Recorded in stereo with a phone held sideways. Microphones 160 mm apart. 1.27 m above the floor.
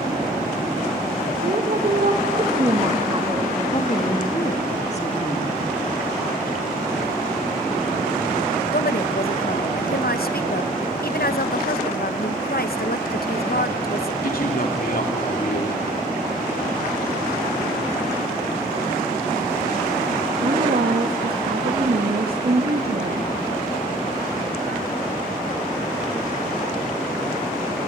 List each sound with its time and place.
1.4 s a woman speaking: 70° right (ahead or behind), 2 m; by 3.8 s 20° right (ahead or behind), 3.5 m
3.7 s a woman speaking: 45° left (ahead or behind), 2 m
8.7 s a woman speaking: 70° left (ahead or behind), 0.9 m
14.2 s a man speaking: 65° left (ahead or behind), 3 m
20.4 s a woman speaking: 75° right (ahead or behind), 1.6 m